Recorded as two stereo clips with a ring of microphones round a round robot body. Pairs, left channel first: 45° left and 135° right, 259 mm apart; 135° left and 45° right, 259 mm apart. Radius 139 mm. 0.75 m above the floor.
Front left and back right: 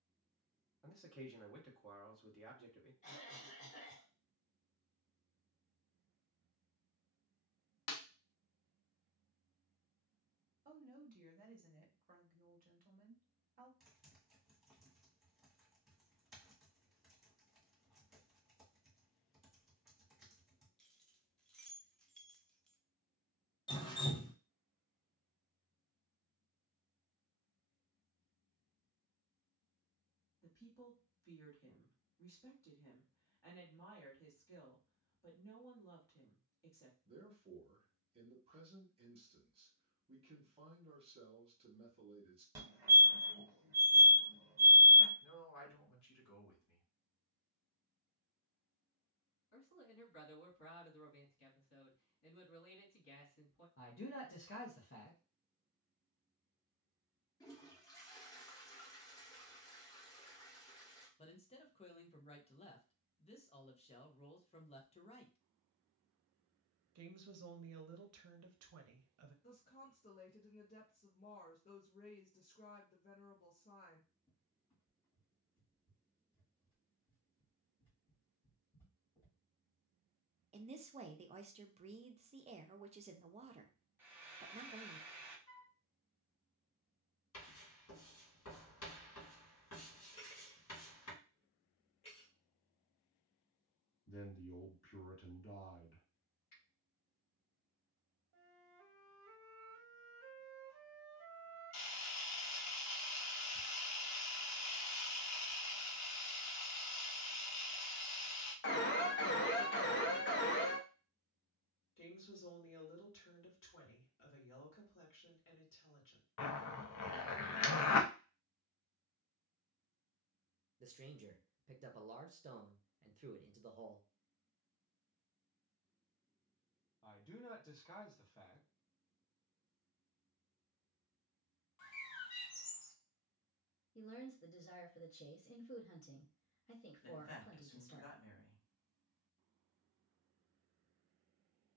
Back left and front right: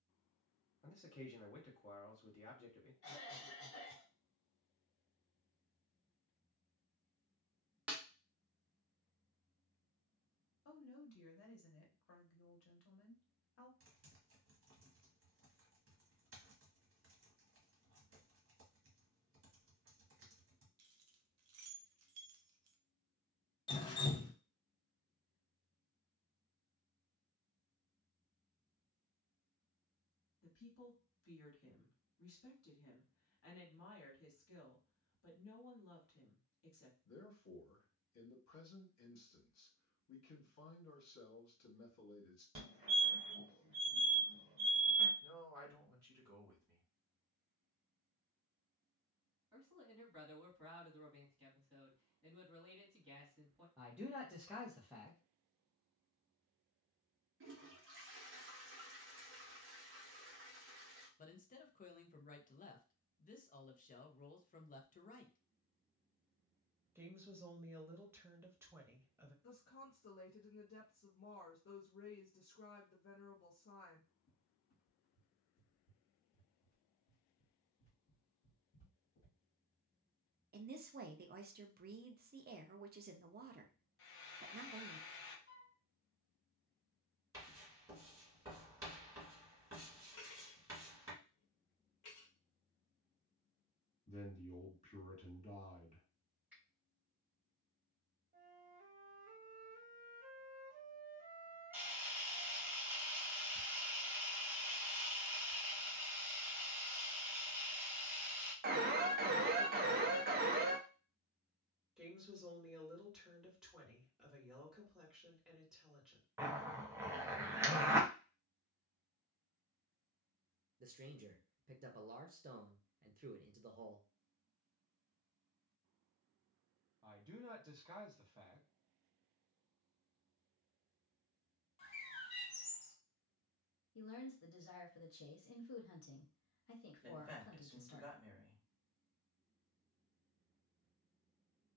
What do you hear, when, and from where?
0.8 s a man speaking: 135° left, 1.1 m
3.0 s a cough: 105° left, 1.3 m
7.9 s a snare drum: 40° left, 0.7 m
10.7 s a woman speaking: 170° left, 1.0 m
13.8 s typing on a keyboard: 45° right, 1.4 m
20.8 s keys jangling: 40° right, 0.6 m
23.7 s dripping: 90° left, 0.7 m
30.4 s a woman speaking: 120° left, 1.6 m
37.0 s a man speaking: 155° left, 1.1 m
42.5 s a fire alarm: 75° right, 1.4 m
45.2 s a man speaking: 30° left, 1.4 m
49.5 s a man speaking: 40° left, 1.6 m
53.8 s a man speaking: 40° left, 0.8 m
57.4 s a toilet flushing: 30° right, 0.8 m
61.2 s a man speaking: 100° left, 0.6 m
67.0 s a woman speaking: 125° right, 0.7 m
69.4 s a woman speaking: 95° left, 0.7 m
74.3 s a cupboard door: 115° left, 1.7 m
80.5 s a woman speaking: 80° right, 0.5 m
84.0 s frying: 145° left, 0.9 m
85.5 s a flute: 100° left, 1.6 m
87.3 s writing: 30° left, 1.5 m
90.1 s cutlery clinking: 110° left, 1.3 m
94.1 s a man speaking: 80° left, 1.6 m
96.5 s a finger snap: 40° left, 1.3 m
98.3 s a flute: 100° right, 0.7 m
101.7 s a camera shutter: 35° left, 0.7 m
108.6 s an alarm: 5° left, 0.6 m
112.0 s a woman speaking: 40° left, 1.5 m
116.4 s a zipper: 35° left, 0.5 m
120.8 s a man speaking: 85° right, 0.7 m
127.0 s a man speaking: straight ahead, 0.9 m
131.8 s a bird: 65° left, 0.7 m
133.9 s a woman speaking: 105° left, 0.9 m
137.0 s a man speaking: 40° left, 1.5 m